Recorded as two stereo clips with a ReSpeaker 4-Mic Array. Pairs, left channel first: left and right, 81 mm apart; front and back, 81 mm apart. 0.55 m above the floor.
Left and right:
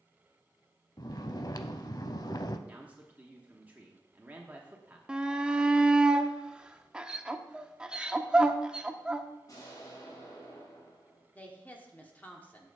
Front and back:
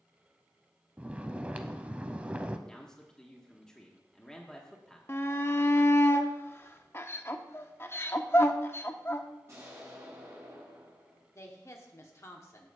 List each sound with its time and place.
1.0 s snoring: 110° left, 0.5 m
2.7 s a man speaking: 65° right, 1.0 m
5.1 s a shout: 20° right, 0.7 m
9.5 s an explosion: 125° left, 2.5 m
11.3 s a woman speaking: 30° left, 1.1 m